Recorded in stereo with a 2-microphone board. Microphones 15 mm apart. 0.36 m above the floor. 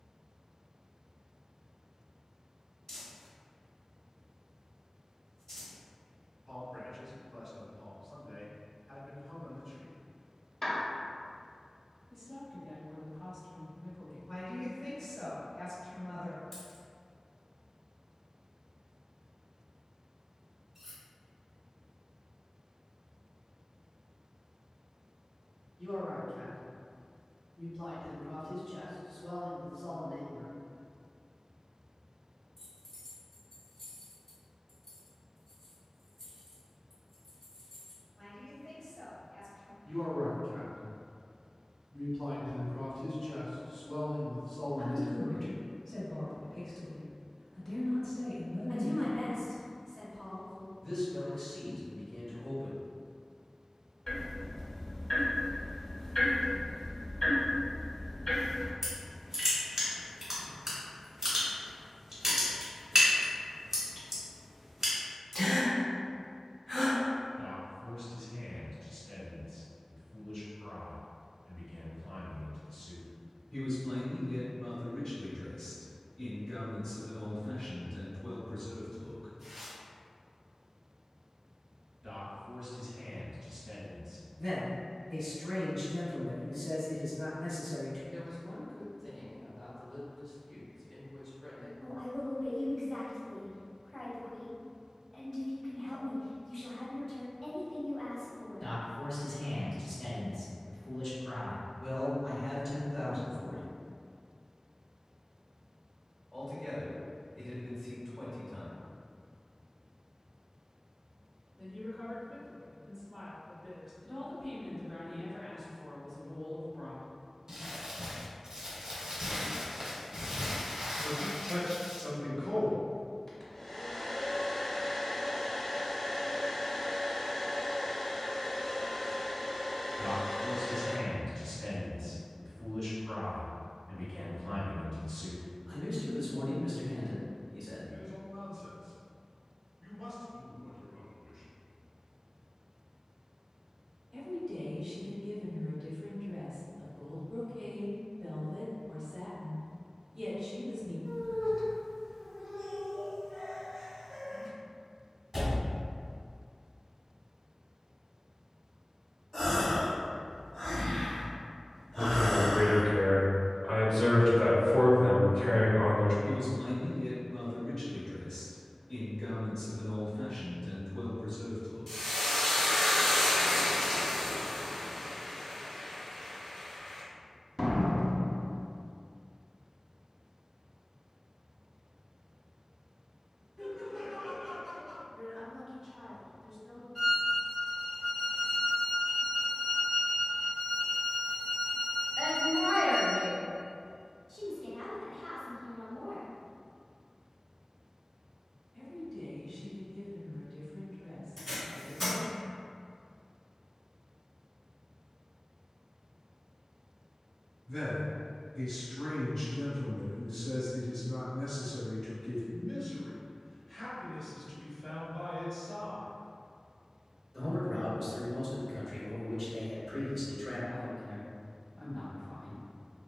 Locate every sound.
2.9 s crumpling: 40° left (ahead or behind), 0.9 m
6.5 s a man speaking: 15° right (ahead or behind), 1.4 m
10.6 s a clap: 30° left (ahead or behind), 0.9 m
12.1 s a woman speaking: 10° left (ahead or behind), 1.2 m
14.3 s a woman speaking: 20° left (ahead or behind), 0.8 m
16.5 s a dropped coin: 35° left (ahead or behind), 0.8 m
20.8 s cutlery clinking: 10° right (ahead or behind), 1.3 m
25.8 s a man speaking: 35° left (ahead or behind), 1.5 m
32.6 s keys jangling: 30° left (ahead or behind), 0.9 m
38.2 s a woman speaking: 40° left (ahead or behind), 1.7 m
39.9 s a man speaking: 30° left (ahead or behind), 1.8 m
44.8 s a woman speaking: 20° left (ahead or behind), 0.9 m
48.7 s a woman speaking: 35° left (ahead or behind), 1.2 m
50.8 s a man speaking: 25° left (ahead or behind), 1.5 m
54.1 s ticking: 45° left (ahead or behind), 1.0 m
58.8 s crushing: 30° right (ahead or behind), 1.1 m
65.3 s a gasp: 30° left (ahead or behind), 1.7 m
67.4 s a man speaking: 40° left (ahead or behind), 1.9 m
73.5 s a man speaking: 40° left (ahead or behind), 1.2 m
79.4 s tearing paper: 25° right (ahead or behind), 1.5 m
82.0 s a man speaking: 20° right (ahead or behind), 0.9 m
84.4 s a man speaking: 25° left (ahead or behind), 1.3 m
88.1 s a woman speaking: centre (ahead or behind), 0.9 m
91.8 s a woman speaking: 25° left (ahead or behind), 1.6 m
98.6 s a man speaking: 30° left (ahead or behind), 0.9 m
101.8 s a woman speaking: 25° right (ahead or behind), 1.0 m
106.3 s a man speaking: 10° left (ahead or behind), 1.4 m
111.6 s a woman speaking: 5° right (ahead or behind), 0.9 m
114.0 s a woman speaking: 20° left (ahead or behind), 1.5 m
117.5 s crumpling: 55° right (ahead or behind), 0.9 m
121.0 s a man speaking: 40° left (ahead or behind), 1.0 m
123.3 s a hair dryer: 35° left (ahead or behind), 0.5 m
130.0 s a man speaking: 15° left (ahead or behind), 1.3 m
135.7 s a man speaking: 10° left (ahead or behind), 1.0 m
137.9 s a man speaking: 35° right (ahead or behind), 1.0 m
144.1 s a woman speaking: 5° right (ahead or behind), 0.9 m
151.1 s laughter: 15° right (ahead or behind), 1.0 m
155.3 s a door slam: 10° right (ahead or behind), 1.2 m
159.3 s a gasp: 45° left (ahead or behind), 1.2 m
162.0 s a man speaking: 50° left (ahead or behind), 1.4 m
166.2 s a man speaking: 30° left (ahead or behind), 1.1 m
171.9 s frying: 35° left (ahead or behind), 1.1 m
177.6 s a door slam: 15° right (ahead or behind), 0.6 m
183.6 s laughter: 5° right (ahead or behind), 1.6 m
185.1 s a woman speaking: 35° right (ahead or behind), 0.9 m
186.9 s a violin: 20° left (ahead or behind), 1.4 m
192.2 s a woman speaking: 35° left (ahead or behind), 1.8 m
194.3 s a woman speaking: 20° left (ahead or behind), 0.8 m
198.7 s a woman speaking: 25° left (ahead or behind), 1.5 m
201.4 s tape being pulled: 25° left (ahead or behind), 1.8 m
207.7 s a man speaking: 40° left (ahead or behind), 1.8 m
212.5 s a man speaking: 35° left (ahead or behind), 1.4 m
217.3 s a man speaking: 15° left (ahead or behind), 0.9 m
220.7 s a man speaking: 20° left (ahead or behind), 1.5 m